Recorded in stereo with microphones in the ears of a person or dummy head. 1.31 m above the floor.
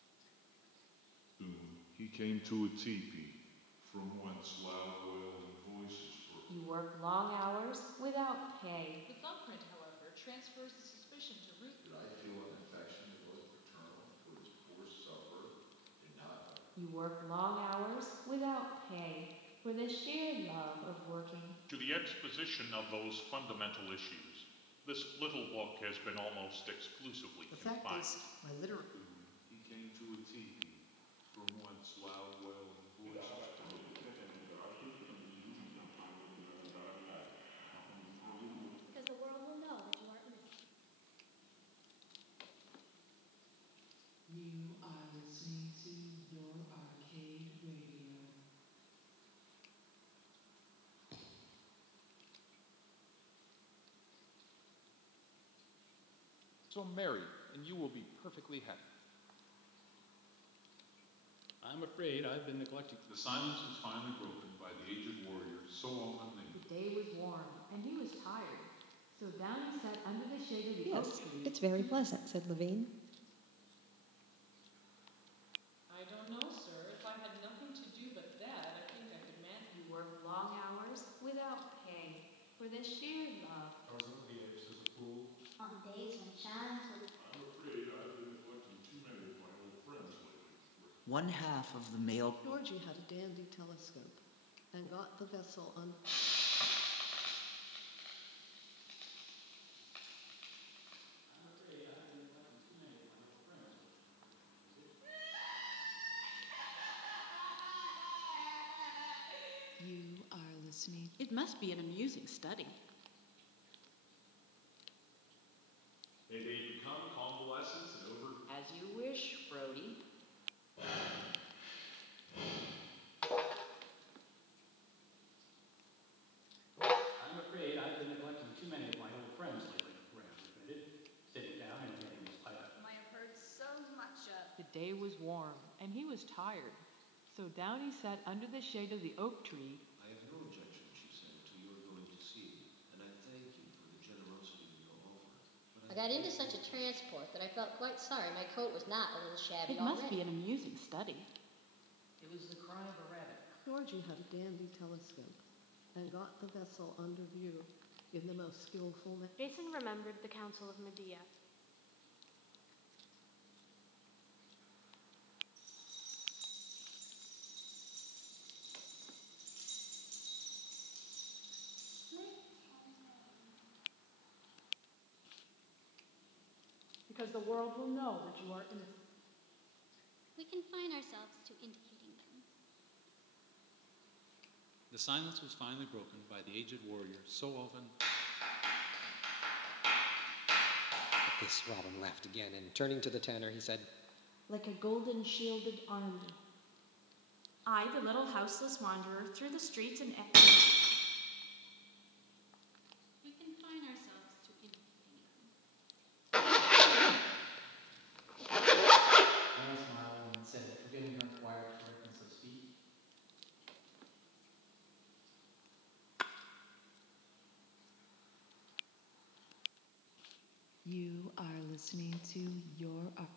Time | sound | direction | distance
1.4 | a man speaking | 80° left | 1.7 m
6.5 | a woman speaking | 25° right (ahead or behind) | 1.3 m
9.1 | a woman speaking | 20° left (ahead or behind) | 2.5 m
11.8 | a man speaking | 75° right (ahead or behind) | 6.5 m
16.8 | a woman speaking | 30° right (ahead or behind) | 1.1 m
21.7 | a man speaking | 5° left (ahead or behind) | 1.7 m
27.5 | a man speaking | 75° left (ahead or behind) | 1.3 m
28.9 | a man speaking | 20° left (ahead or behind) | 3 m
33.1 | a man speaking | 45° right (ahead or behind) | 2.5 m
38.9 | a woman speaking | 45° right (ahead or behind) | 1.4 m
44.3 | a woman speaking | 20° right (ahead or behind) | 3.5 m
51.1 | a thud | 10° right (ahead or behind) | 3 m
56.7 | a man speaking | 25° left (ahead or behind) | 0.6 m
61.6 | a man speaking | 45° left (ahead or behind) | 0.7 m
63.1 | a man speaking | centre (ahead or behind) | 3 m
66.5 | a woman speaking | 65° right (ahead or behind) | 1.2 m
70.8 | a woman speaking | 30° right (ahead or behind) | 0.7 m
75.9 | a woman speaking | 30° right (ahead or behind) | 2 m
79.7 | a woman speaking | 75° left (ahead or behind) | 2 m
83.8 | a man speaking | 65° right (ahead or behind) | 6.5 m
85.6 | a woman speaking | centre (ahead or behind) | 2.5 m
87.2 | a man speaking | 45° right (ahead or behind) | 7.5 m
91.1 | a man speaking | 65° left (ahead or behind) | 0.8 m
92.4 | a woman speaking | 70° left (ahead or behind) | 0.9 m
96.0 | frying | 10° left (ahead or behind) | 3.5 m
101.3 | a man speaking | 90° right | 3 m
105.0 | crying | 40° right (ahead or behind) | 1.9 m
109.8 | a woman speaking | 40° left (ahead or behind) | 0.6 m
111.2 | a woman speaking | 55° left (ahead or behind) | 0.8 m
116.3 | a man speaking | 65° left (ahead or behind) | 3.5 m
118.5 | a woman speaking | 10° left (ahead or behind) | 2 m
120.8 | breathing | 40° left (ahead or behind) | 3 m
123.2 | dishes clattering | 5° left (ahead or behind) | 0.6 m
127.2 | a man speaking | 5° right (ahead or behind) | 3.5 m
132.8 | a woman speaking | 70° left (ahead or behind) | 1.4 m
134.6 | a woman speaking | 30° right (ahead or behind) | 0.5 m
140.0 | a man speaking | 85° right | 2.5 m
145.9 | a woman speaking | 20° right (ahead or behind) | 1.3 m
149.7 | a woman speaking | 25° right (ahead or behind) | 0.6 m
152.2 | a man speaking | 10° left (ahead or behind) | 4.5 m
153.7 | a woman speaking | 80° left | 0.6 m
159.4 | a woman speaking | 10° left (ahead or behind) | 0.7 m
165.6 | keys jangling | 80° right | 4.5 m
172.1 | a child speaking | 75° right (ahead or behind) | 2.0 m
177.1 | a woman speaking | 15° left (ahead or behind) | 1.8 m
180.4 | a woman speaking | 25° right (ahead or behind) | 0.7 m
184.9 | a man speaking | 35° right (ahead or behind) | 0.6 m
188.0 | a clap | 30° right (ahead or behind) | 4.5 m
191.3 | a man speaking | 35° left (ahead or behind) | 0.6 m
194.5 | a woman speaking | 20° left (ahead or behind) | 0.7 m
197.7 | a woman speaking | 65° right (ahead or behind) | 1.1 m
200.3 | breaking glass | 45° right (ahead or behind) | 0.8 m
203.2 | a woman speaking | 35° right (ahead or behind) | 2 m
206.3 | a zipper | 10° left (ahead or behind) | 0.9 m
209.6 | a man speaking | 50° right (ahead or behind) | 3.5 m
216.2 | a splash | 5° left (ahead or behind) | 0.5 m
220.8 | a woman speaking | 45° left (ahead or behind) | 0.6 m